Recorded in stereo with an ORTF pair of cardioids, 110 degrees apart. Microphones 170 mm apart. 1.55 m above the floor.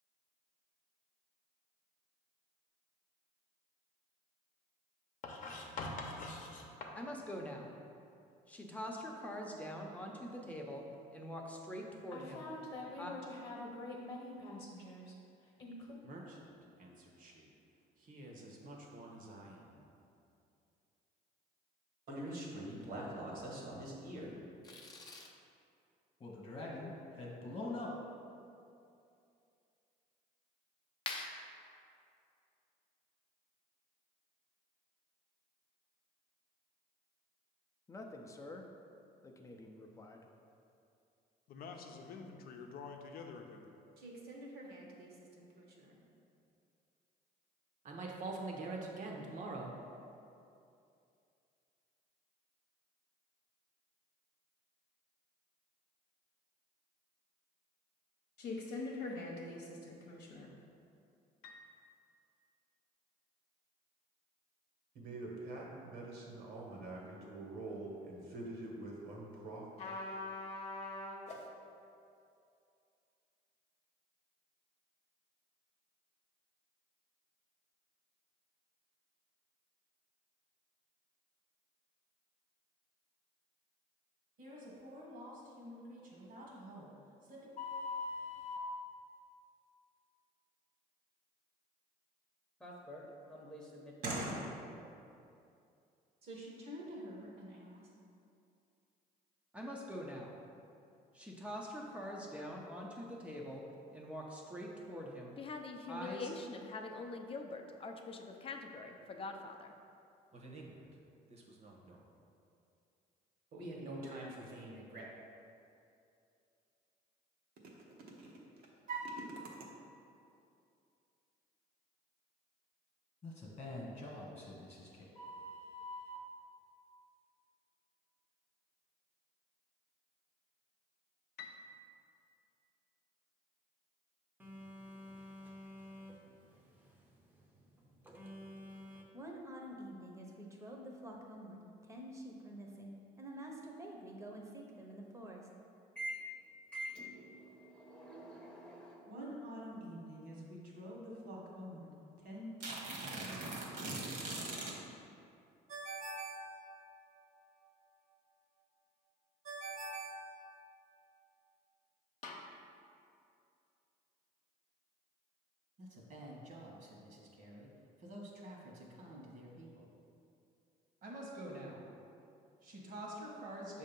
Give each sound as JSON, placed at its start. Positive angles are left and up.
{"t": 5.2, "sound": "writing", "azimuth_deg": 50, "distance_m": 0.8}
{"t": 6.9, "sound": "a woman speaking", "azimuth_deg": 10, "distance_m": 0.8}
{"t": 12.1, "sound": "a woman speaking", "azimuth_deg": 30, "distance_m": 1.1}
{"t": 16.0, "sound": "a man speaking", "azimuth_deg": -55, "distance_m": 1.1}
{"t": 22.1, "sound": "a man speaking", "azimuth_deg": -65, "distance_m": 1.6}
{"t": 24.6, "sound": "tearing paper", "azimuth_deg": 25, "distance_m": 0.6}
{"t": 26.2, "sound": "a man speaking", "azimuth_deg": 35, "distance_m": 1.3}
{"t": 31.1, "sound": "a clap", "azimuth_deg": 30, "distance_m": 0.6}
{"t": 37.9, "sound": "a man speaking", "azimuth_deg": 20, "distance_m": 0.5}
{"t": 41.5, "sound": "a man speaking", "azimuth_deg": 65, "distance_m": 0.7}
{"t": 44.0, "sound": "a woman speaking", "azimuth_deg": -65, "distance_m": 1.2}
{"t": 47.9, "sound": "a man speaking", "azimuth_deg": -50, "distance_m": 1.0}
{"t": 58.4, "sound": "a woman speaking", "azimuth_deg": 65, "distance_m": 0.9}
{"t": 61.4, "sound": "a piano", "azimuth_deg": 65, "distance_m": 0.6}
{"t": 65.0, "sound": "a man speaking", "azimuth_deg": -70, "distance_m": 1.5}
{"t": 69.8, "sound": "a trumpet", "azimuth_deg": 40, "distance_m": 1.2}
{"t": 71.3, "sound": "a whoosh", "azimuth_deg": 45, "distance_m": 0.9}
{"t": 84.4, "sound": "a woman speaking", "azimuth_deg": -70, "distance_m": 1.7}
{"t": 87.6, "sound": "a flute", "azimuth_deg": 45, "distance_m": 0.6}
{"t": 92.6, "sound": "a man speaking", "azimuth_deg": 5, "distance_m": 0.9}
{"t": 94.0, "sound": "a door slam", "azimuth_deg": -65, "distance_m": 1.6}
{"t": 96.2, "sound": "a woman speaking", "azimuth_deg": -60, "distance_m": 1.1}
{"t": 99.5, "sound": "a woman speaking", "azimuth_deg": -5, "distance_m": 0.6}
{"t": 105.4, "sound": "a woman speaking", "azimuth_deg": 35, "distance_m": 0.5}
{"t": 110.3, "sound": "a man speaking", "azimuth_deg": -40, "distance_m": 1.0}
{"t": 113.5, "sound": "a man speaking", "azimuth_deg": -65, "distance_m": 1.5}
{"t": 117.6, "sound": "chewing", "azimuth_deg": -65, "distance_m": 1.0}
{"t": 118.9, "sound": "a flute", "azimuth_deg": -50, "distance_m": 1.3}
{"t": 123.2, "sound": "a man speaking", "azimuth_deg": 35, "distance_m": 1.3}
{"t": 125.2, "sound": "a flute", "azimuth_deg": 35, "distance_m": 0.8}
{"t": 131.4, "sound": "a piano", "azimuth_deg": 70, "distance_m": 0.5}
{"t": 134.4, "sound": "a phone buzzing", "azimuth_deg": -10, "distance_m": 0.8}
{"t": 139.1, "sound": "a woman speaking", "azimuth_deg": -15, "distance_m": 0.9}
{"t": 145.9, "sound": "a microwave", "azimuth_deg": 5, "distance_m": 0.9}
{"t": 149.1, "sound": "a woman speaking", "azimuth_deg": -60, "distance_m": 1.5}
{"t": 152.6, "sound": "tearing paper", "azimuth_deg": -50, "distance_m": 1.3}
{"t": 155.7, "sound": "a ringtone", "azimuth_deg": -55, "distance_m": 1.5}
{"t": 162.2, "sound": "a snare drum", "azimuth_deg": 50, "distance_m": 0.9}
{"t": 165.8, "sound": "a man speaking", "azimuth_deg": -50, "distance_m": 1.3}
{"t": 171.0, "sound": "a woman speaking", "azimuth_deg": -55, "distance_m": 1.3}